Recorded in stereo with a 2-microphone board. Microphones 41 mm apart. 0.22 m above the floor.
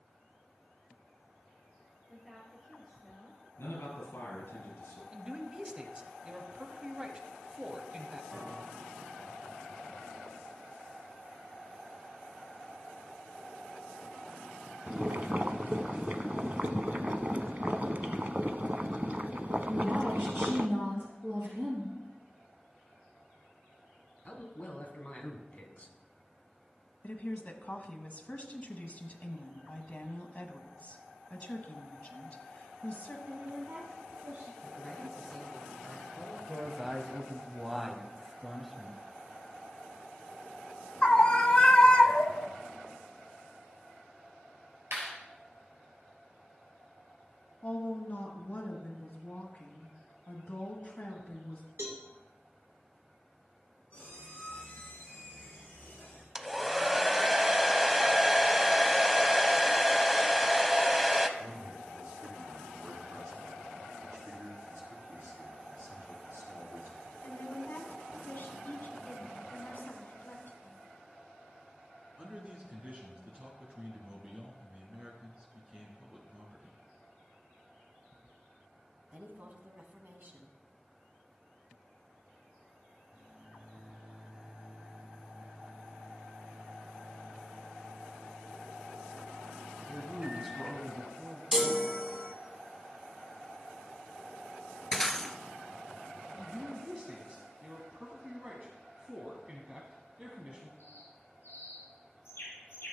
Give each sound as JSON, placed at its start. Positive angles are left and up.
{"t": 2.1, "sound": "a woman speaking", "side_deg": -5, "distance_m": 4.0}
{"t": 3.6, "sound": "a man speaking", "side_deg": 70, "distance_m": 4.5}
{"t": 5.1, "sound": "a man speaking", "side_deg": -25, "distance_m": 1.0}
{"t": 8.3, "sound": "a piano", "side_deg": -5, "distance_m": 4.5}
{"t": 14.9, "sound": "boiling", "side_deg": -40, "distance_m": 0.5}
{"t": 19.7, "sound": "a woman speaking", "side_deg": -55, "distance_m": 4.0}
{"t": 24.2, "sound": "a man speaking", "side_deg": 35, "distance_m": 1.9}
{"t": 27.0, "sound": "a woman speaking", "side_deg": 35, "distance_m": 1.2}
{"t": 33.3, "sound": "a woman speaking", "side_deg": -45, "distance_m": 1.5}
{"t": 34.6, "sound": "a man speaking", "side_deg": 10, "distance_m": 4.0}
{"t": 36.5, "sound": "a man speaking", "side_deg": -15, "distance_m": 1.0}
{"t": 41.0, "sound": "a scream", "side_deg": 25, "distance_m": 1.0}
{"t": 44.9, "sound": "a clap", "side_deg": -70, "distance_m": 3.5}
{"t": 47.6, "sound": "a woman speaking", "side_deg": 40, "distance_m": 1.5}
{"t": 51.8, "sound": "a cowbell", "side_deg": -65, "distance_m": 3.0}
{"t": 53.9, "sound": "a squeak", "side_deg": 45, "distance_m": 5.5}
{"t": 56.4, "sound": "a hair dryer", "side_deg": -10, "distance_m": 0.7}
{"t": 61.4, "sound": "a man speaking", "side_deg": -65, "distance_m": 3.0}
{"t": 67.2, "sound": "a woman speaking", "side_deg": 50, "distance_m": 1.9}
{"t": 72.2, "sound": "a man speaking", "side_deg": -30, "distance_m": 2.5}
{"t": 79.1, "sound": "a woman speaking", "side_deg": -45, "distance_m": 1.5}
{"t": 83.1, "sound": "a microwave", "side_deg": -25, "distance_m": 1.0}
{"t": 89.9, "sound": "a woman speaking", "side_deg": -10, "distance_m": 1.4}
{"t": 91.5, "sound": "a chime", "side_deg": -15, "distance_m": 1.1}
{"t": 94.9, "sound": "breaking glass", "side_deg": 10, "distance_m": 0.9}
{"t": 96.4, "sound": "a man speaking", "side_deg": -25, "distance_m": 1.3}
{"t": 100.8, "sound": "a bird", "side_deg": 80, "distance_m": 3.5}